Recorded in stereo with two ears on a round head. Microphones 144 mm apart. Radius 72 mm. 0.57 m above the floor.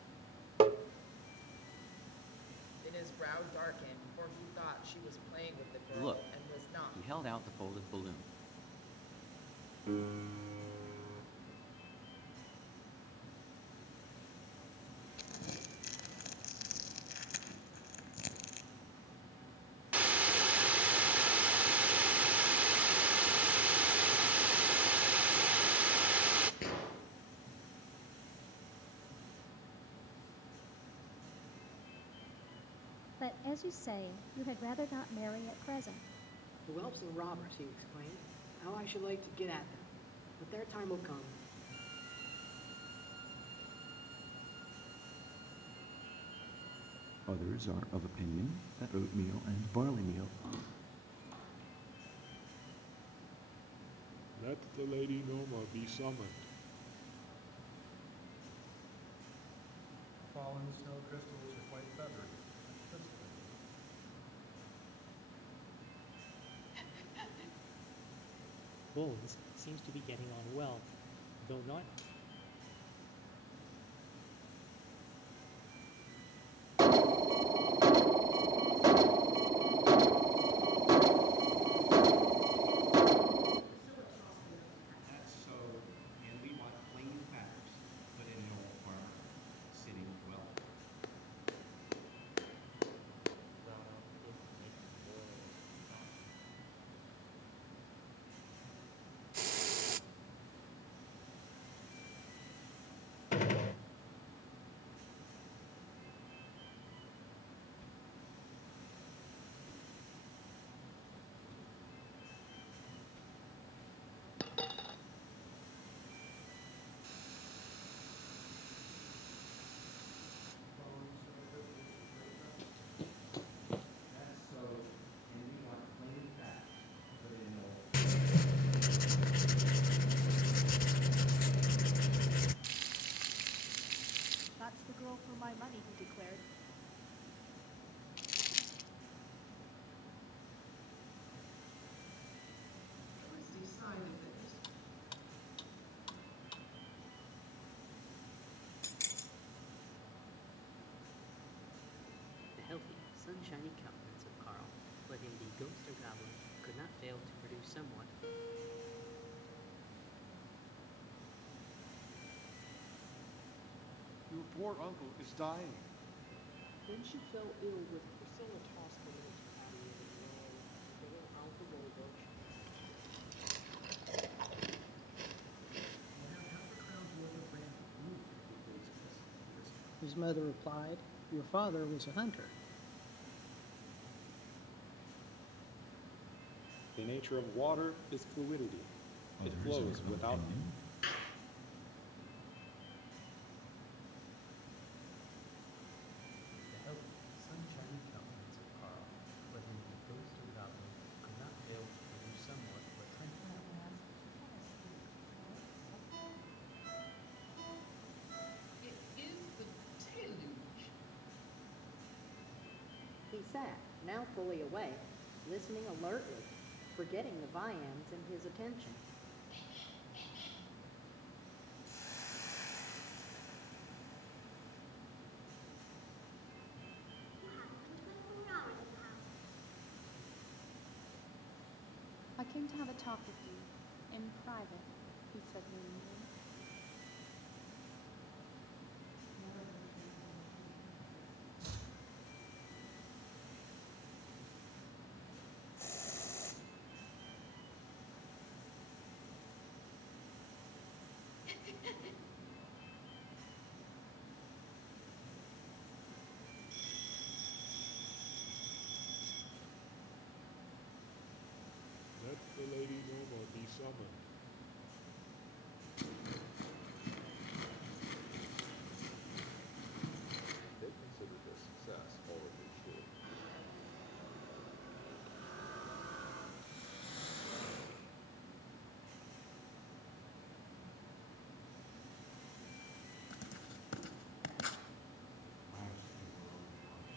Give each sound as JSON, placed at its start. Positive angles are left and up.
{"t": 0.6, "sound": "tapping", "side_deg": -30, "distance_m": 0.5}
{"t": 2.8, "sound": "a woman speaking", "side_deg": 70, "distance_m": 1.9}
{"t": 5.9, "sound": "a man speaking", "side_deg": -5, "distance_m": 0.8}
{"t": 9.9, "sound": "a piano", "side_deg": -35, "distance_m": 1.4}
{"t": 15.2, "sound": "crumpling", "side_deg": 60, "distance_m": 1.5}
{"t": 19.9, "sound": "a hiss", "side_deg": -10, "distance_m": 0.9}
{"t": 26.6, "sound": "an explosion", "side_deg": 55, "distance_m": 6.0}
{"t": 33.2, "sound": "a woman speaking", "side_deg": 20, "distance_m": 0.6}
{"t": 36.7, "sound": "a man speaking", "side_deg": 10, "distance_m": 1.8}
{"t": 41.7, "sound": "a violin", "side_deg": -35, "distance_m": 9.5}
{"t": 47.3, "sound": "a man speaking", "side_deg": -15, "distance_m": 0.7}
{"t": 50.4, "sound": "a squeak", "side_deg": -10, "distance_m": 2.5}
{"t": 54.4, "sound": "a man speaking", "side_deg": -40, "distance_m": 1.1}
{"t": 60.2, "sound": "a man speaking", "side_deg": -15, "distance_m": 3.5}
{"t": 66.7, "sound": "breathing", "side_deg": 5, "distance_m": 3.0}
{"t": 68.9, "sound": "a man speaking", "side_deg": 40, "distance_m": 0.9}
{"t": 72.0, "sound": "a snare drum", "side_deg": 20, "distance_m": 3.0}
{"t": 76.8, "sound": "an alarm", "side_deg": -20, "distance_m": 0.8}
{"t": 83.7, "sound": "a woman speaking", "side_deg": 80, "distance_m": 8.5}
{"t": 85.1, "sound": "a man speaking", "side_deg": -45, "distance_m": 4.5}
{"t": 90.6, "sound": "a clap", "side_deg": 60, "distance_m": 0.7}
{"t": 93.6, "sound": "a man speaking", "side_deg": -35, "distance_m": 2.0}
{"t": 99.3, "sound": "a hiss", "side_deg": -50, "distance_m": 0.5}
{"t": 103.3, "sound": "a gunshot", "side_deg": 45, "distance_m": 0.6}
{"t": 107.8, "sound": "a whoosh", "side_deg": 5, "distance_m": 4.5}
{"t": 114.4, "sound": "a dropped coin", "side_deg": 10, "distance_m": 0.9}
{"t": 117.0, "sound": "a hiss", "side_deg": -65, "distance_m": 3.0}
{"t": 120.7, "sound": "a man speaking", "side_deg": 15, "distance_m": 9.5}
{"t": 122.6, "sound": "running footsteps", "side_deg": 45, "distance_m": 1.0}
{"t": 124.1, "sound": "a man speaking", "side_deg": 15, "distance_m": 7.0}
{"t": 127.9, "sound": "writing", "side_deg": 55, "distance_m": 0.6}
{"t": 132.6, "sound": "frying", "side_deg": -55, "distance_m": 1.0}
{"t": 134.6, "sound": "a woman speaking", "side_deg": -5, "distance_m": 1.2}
{"t": 138.2, "sound": "crumpling", "side_deg": 55, "distance_m": 0.9}
{"t": 143.2, "sound": "a woman speaking", "side_deg": 80, "distance_m": 7.0}
{"t": 144.6, "sound": "cutlery clinking", "side_deg": 30, "distance_m": 1.4}
{"t": 148.8, "sound": "keys jangling", "side_deg": 20, "distance_m": 0.7}
{"t": 152.6, "sound": "a man speaking", "side_deg": -5, "distance_m": 1.3}
{"t": 158.2, "sound": "a guitar", "side_deg": 50, "distance_m": 1.0}
{"t": 164.3, "sound": "a man speaking", "side_deg": 0, "distance_m": 1.1}
{"t": 166.9, "sound": "a woman speaking", "side_deg": -40, "distance_m": 1.2}
{"t": 168.2, "sound": "a woman speaking", "side_deg": 40, "distance_m": 1.9}
{"t": 172.4, "sound": "chewing", "side_deg": -50, "distance_m": 1.2}
{"t": 176.1, "sound": "a man speaking", "side_deg": -75, "distance_m": 5.5}
{"t": 180.0, "sound": "a man speaking", "side_deg": 25, "distance_m": 0.6}
{"t": 187.0, "sound": "a man speaking", "side_deg": 35, "distance_m": 0.9}
{"t": 189.4, "sound": "a man speaking", "side_deg": 70, "distance_m": 3.5}
{"t": 191.0, "sound": "a clap", "side_deg": 55, "distance_m": 6.5}
{"t": 196.7, "sound": "a man speaking", "side_deg": 25, "distance_m": 3.0}
{"t": 203.4, "sound": "a woman speaking", "side_deg": 20, "distance_m": 3.0}
{"t": 206.1, "sound": "a ringtone", "side_deg": -55, "distance_m": 4.5}
{"t": 208.8, "sound": "a woman speaking", "side_deg": 50, "distance_m": 2.5}
{"t": 213.3, "sound": "a woman speaking", "side_deg": -5, "distance_m": 1.4}
{"t": 219.5, "sound": "a squeak", "side_deg": 50, "distance_m": 7.0}
{"t": 221.9, "sound": "a hiss", "side_deg": 15, "distance_m": 3.5}
{"t": 227.4, "sound": "a woman speaking", "side_deg": -75, "distance_m": 6.5}
{"t": 232.4, "sound": "a woman speaking", "side_deg": 25, "distance_m": 1.0}
{"t": 239.4, "sound": "a woman speaking", "side_deg": 35, "distance_m": 6.0}
{"t": 241.6, "sound": "chopping", "side_deg": -60, "distance_m": 4.0}
{"t": 245.8, "sound": "a hiss", "side_deg": 15, "distance_m": 2.5}
{"t": 251.5, "sound": "breathing", "side_deg": 50, "distance_m": 2.5}
{"t": 256.7, "sound": "a bell", "side_deg": -55, "distance_m": 2.5}
{"t": 262.1, "sound": "a man speaking", "side_deg": 50, "distance_m": 1.2}
{"t": 266.0, "sound": "a rattle", "side_deg": 65, "distance_m": 3.5}
{"t": 270.8, "sound": "a man speaking", "side_deg": 35, "distance_m": 1.5}
{"t": 273.2, "sound": "a zipper", "side_deg": -80, "distance_m": 6.5}
{"t": 276.6, "sound": "a whoosh", "side_deg": 35, "distance_m": 6.0}
{"t": 283.3, "sound": "writing", "side_deg": 80, "distance_m": 1.9}
{"t": 285.4, "sound": "a man speaking", "side_deg": 15, "distance_m": 6.0}